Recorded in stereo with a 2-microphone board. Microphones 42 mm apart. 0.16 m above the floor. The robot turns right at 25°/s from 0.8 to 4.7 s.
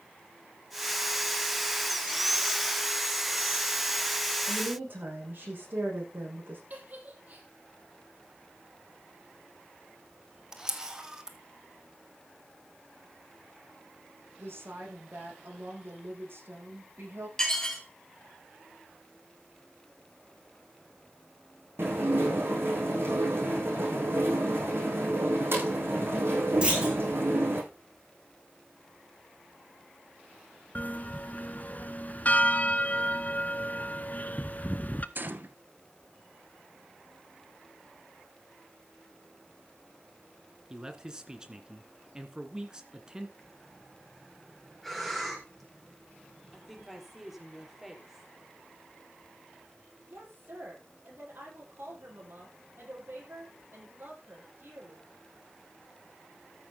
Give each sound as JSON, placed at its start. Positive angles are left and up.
{"t": 4.5, "sound": "a woman speaking", "side_deg": -55, "distance_m": 8.5}
{"t": 6.7, "sound": "a giggle", "side_deg": -40, "distance_m": 4.0}
{"t": 10.5, "sound": "a camera shutter", "side_deg": -15, "distance_m": 1.6}
{"t": 14.4, "sound": "a woman speaking", "side_deg": -65, "distance_m": 7.0}
{"t": 17.4, "sound": "dishes clattering", "side_deg": 15, "distance_m": 2.5}
{"t": 21.8, "sound": "dishes clattering", "side_deg": -65, "distance_m": 5.5}
{"t": 26.6, "sound": "a clunk", "side_deg": -25, "distance_m": 5.0}
{"t": 30.8, "sound": "a bell", "side_deg": 40, "distance_m": 0.8}
{"t": 35.1, "sound": "a gunshot", "side_deg": -50, "distance_m": 1.1}
{"t": 40.7, "sound": "a man speaking", "side_deg": -15, "distance_m": 1.7}
{"t": 43.4, "sound": "breathing", "side_deg": 5, "distance_m": 4.0}
{"t": 46.5, "sound": "a woman speaking", "side_deg": -5, "distance_m": 5.0}
{"t": 50.1, "sound": "a woman speaking", "side_deg": -55, "distance_m": 7.5}